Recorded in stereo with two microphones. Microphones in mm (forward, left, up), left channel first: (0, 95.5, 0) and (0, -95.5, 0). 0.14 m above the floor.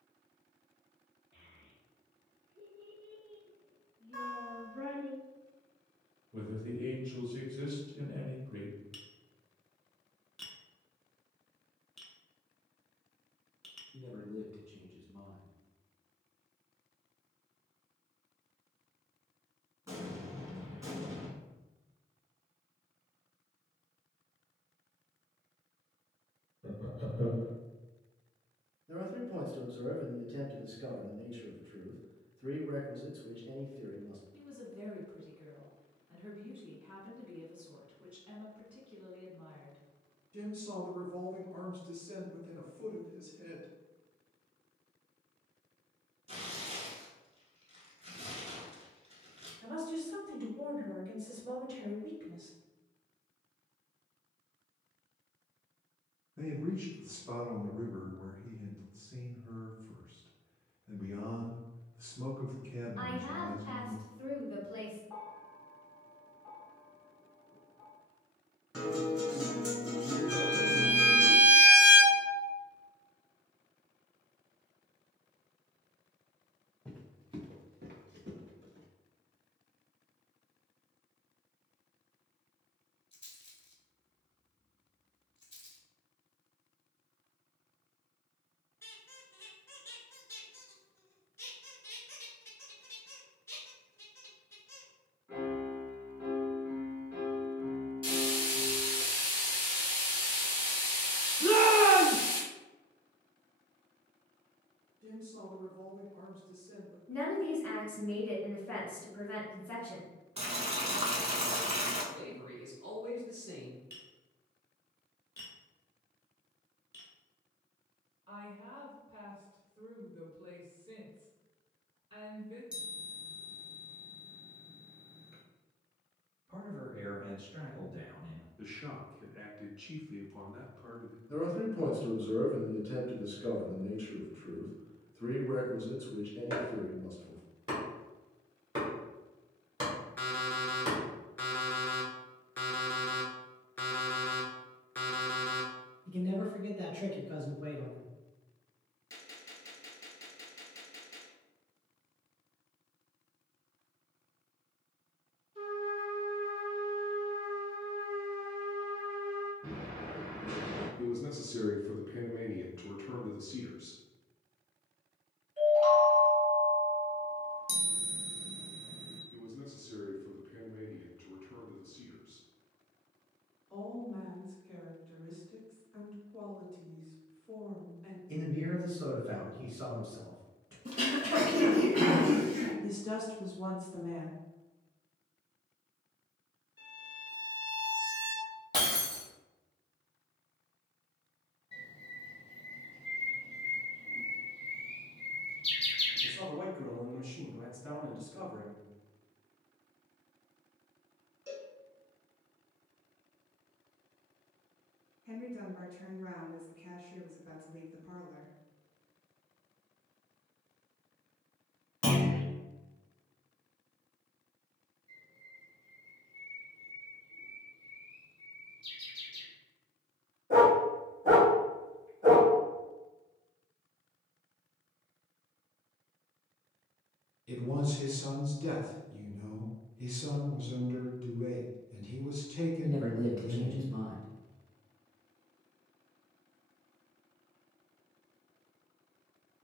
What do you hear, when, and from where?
1.3 s a child speaking: 65° right (ahead or behind), 1.7 m; by 5.1 s 15° left (ahead or behind), 0.9 m
4.1 s a guitar: 65° right (ahead or behind), 1.2 m
6.3 s a man speaking: 25° right (ahead or behind), 1.6 m
8.9 s tapping: centre (ahead or behind), 0.6 m
13.9 s a man speaking: 5° right (ahead or behind), 1.2 m
19.9 s an explosion: 20° right (ahead or behind), 0.9 m
26.6 s laughter: 30° right (ahead or behind), 1.4 m
28.9 s a man speaking: 20° right (ahead or behind), 1.5 m
34.3 s a woman speaking: 5° right (ahead or behind), 1.3 m
40.3 s a woman speaking: 50° right (ahead or behind), 1.9 m
46.3 s tearing paper: 30° right (ahead or behind), 0.8 m
49.6 s a woman speaking: 20° right (ahead or behind), 1.9 m
56.4 s a man speaking: 15° right (ahead or behind), 1.3 m
63.0 s a woman speaking: 30° left (ahead or behind), 1.5 m
65.1 s a bell: 10° left (ahead or behind), 1.4 m
68.7 s a guitar: 5° right (ahead or behind), 1.5 m
70.3 s a violin: 15° right (ahead or behind), 1.1 m
76.8 s footsteps: 5° left (ahead or behind), 0.8 m; by 78.8 s 80° right, 1.7 m
83.1 s a rattle: 80° left, 0.8 m
88.8 s a squeak: 15° left (ahead or behind), 0.6 m
95.3 s a piano: 10° right (ahead or behind), 1.9 m
98.0 s frying: 25° right (ahead or behind), 1.9 m
101.4 s a shout: 10° left (ahead or behind), 1.2 m
105.0 s a woman speaking: 35° right (ahead or behind), 1.6 m
107.1 s a woman speaking: 10° left (ahead or behind), 1.3 m
110.4 s boiling: 35° right (ahead or behind), 0.5 m
112.1 s a man speaking: 35° right (ahead or behind), 1.5 m
113.9 s tapping: 15° left (ahead or behind), 1.0 m
118.3 s a woman speaking: 30° right (ahead or behind), 1.5 m
122.7 s a chime: 5° right (ahead or behind), 1.0 m
126.5 s a man speaking: 25° right (ahead or behind), 1.5 m
128.6 s a man speaking: 5° right (ahead or behind), 1.0 m
131.3 s a man speaking: 15° left (ahead or behind), 1.3 m
136.5 s chopping: 25° right (ahead or behind), 1.8 m
140.2 s an alarm clock: 10° left (ahead or behind), 0.7 m
146.1 s a man speaking: 20° right (ahead or behind), 1.9 m
149.1 s a gunshot: 20° left (ahead or behind), 0.6 m
155.6 s a trumpet: 30° right (ahead or behind), 1.1 m
159.6 s an explosion: 15° left (ahead or behind), 1.3 m
161.0 s a man speaking: 15° left (ahead or behind), 1.5 m
165.6 s a chime: 35° right (ahead or behind), 0.9 m
167.7 s a chime: 65° left (ahead or behind), 0.7 m
169.3 s a man speaking: 10° left (ahead or behind), 1.6 m
173.7 s a woman speaking: 5° left (ahead or behind), 1.6 m
178.3 s a man speaking: 15° right (ahead or behind), 1.7 m
180.8 s throat clearing: 35° right (ahead or behind), 0.8 m
182.8 s a woman speaking: 20° left (ahead or behind), 1.1 m
186.8 s a violin: 10° right (ahead or behind), 1.2 m
188.7 s breaking glass: 20° right (ahead or behind), 1.5 m
191.7 s a bird: 30° left (ahead or behind), 0.8 m
196.2 s a man speaking: 5° left (ahead or behind), 1.5 m
201.5 s a cowbell: 15° right (ahead or behind), 0.6 m
205.2 s a woman speaking: 45° right (ahead or behind), 1.8 m
212.0 s a clunk: 5° left (ahead or behind), 1.8 m
215.1 s a bird: 25° right (ahead or behind), 1.6 m
220.5 s a dog barking: 45° right (ahead or behind), 1.5 m
227.5 s a man speaking: 35° left (ahead or behind), 1.2 m
232.8 s a man speaking: 20° right (ahead or behind), 1.4 m